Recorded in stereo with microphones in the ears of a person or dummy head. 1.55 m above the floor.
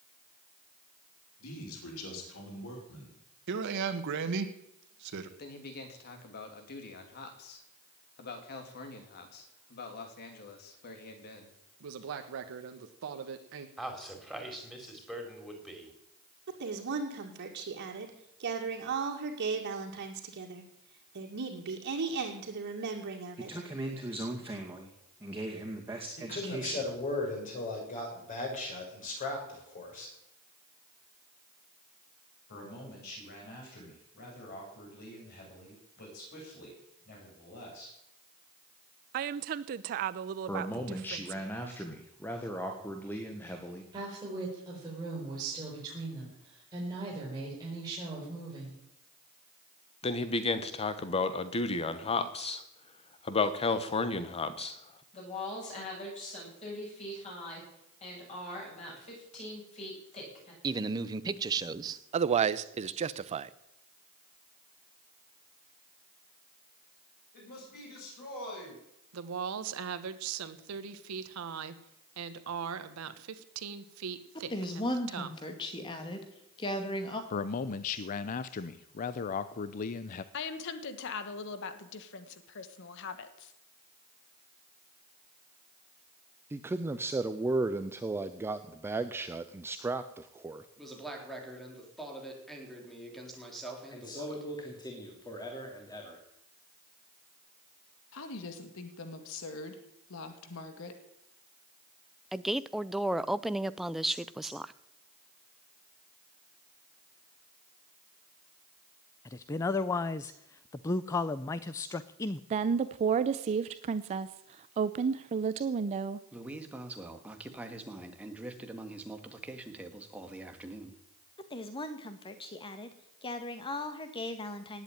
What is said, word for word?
These were just common workmen. Here I am, Granny, said her. Then he began to talk about a duty on hops, about Californian hops, about Los Angeles, where he had been. It was a black record, and the thought of it ain't... How surprised Missus Burden would be. But there's one comfort, she added, gathering all her gay valentines together. There needn't be any end to the remembering of he it. He took him into his own family and gave him the best he education. He couldn't have said a word until I got the bag shut and strapped, of course. For a moment she ran after me, rather awkwardly and heavily, but swiftly, nevertheless. I am tempted to add a little For about the difference. For a moment she ran after me, rather awkwardly and heavily. Half the width of the room was still between them, and neither made any show of moving. Then he began to talk about a duty on hops, about Californian hops. The walls average some thirty feet high and are about fifteen feet thick. Even the moving picture shows, otherwise it is justified. It must be destroyed. The walls average some thirty feet high and are about fifteen feet thick. But there's one comfort, she added, gathering up. For a moment she ran after me, rather awkwardly and heavily. I am tempted to add a little about the difference of personal habits. He couldn't have said a word until I'd gotten the bag shut and strapped, of course. It was a black record, and the thought of it angered me against myself and, and the so world. It will continue forever and ever. Patty doesn't think them absurd, laughed Margaret. A gate or door opening upon the street was locked. Had it been otherwise, the blue column might have struck any. Then the poor deceived princess opened her little window. Louise Boswell occupied his mind and drifted among his multiplication tables all the afternoon. But there's one comfort, she added, gathering all her gay valentines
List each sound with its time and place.
1.4 s a man speaking: 80° left, 5.5 m
3.5 s a man speaking: 65° right (ahead or behind), 1.7 m
5.4 s a man speaking: 55° left (ahead or behind), 3 m
11.8 s a man speaking: 70° right (ahead or behind), 1.3 m
13.8 s a man speaking: centre (ahead or behind), 4 m
16.5 s a woman speaking: 65° right (ahead or behind), 2.5 m
23.4 s a man speaking: 10° right (ahead or behind), 2.5 m
26.2 s a man speaking: 45° left (ahead or behind), 6.5 m
32.5 s a man speaking: 60° left (ahead or behind), 8 m
39.1 s a woman speaking: 40° right (ahead or behind), 0.7 m
40.5 s a man speaking: 10° left (ahead or behind), 1.6 m
43.9 s a woman speaking: 20° right (ahead or behind), 5 m
50.0 s a man speaking: 35° left (ahead or behind), 1.3 m
55.1 s a woman speaking: 40° left (ahead or behind), 9 m
60.6 s a man speaking: 20° right (ahead or behind), 0.9 m
62.1 s a man speaking: 30° right (ahead or behind), 0.8 m
67.3 s a man speaking: 55° left (ahead or behind), 9.5 m
69.1 s a woman speaking: 80° right, 1.5 m
74.3 s a woman speaking: 25° left (ahead or behind), 2 m
77.3 s a man speaking: 45° left (ahead or behind), 0.7 m
80.3 s a woman speaking: 70° left (ahead or behind), 1.6 m
86.5 s a man speaking: 15° right (ahead or behind), 0.7 m
90.8 s a man speaking: centre (ahead or behind), 4 m
93.9 s a man speaking: 20° left (ahead or behind), 2.5 m
98.1 s a woman speaking: 75° left (ahead or behind), 2.0 m
102.3 s a woman speaking: centre (ahead or behind), 0.6 m
109.2 s a man speaking: 15° left (ahead or behind), 0.5 m
112.5 s a woman speaking: 35° right (ahead or behind), 0.7 m
116.3 s a man speaking: 10° right (ahead or behind), 2.0 m
121.4 s a woman speaking: 30° left (ahead or behind), 1.8 m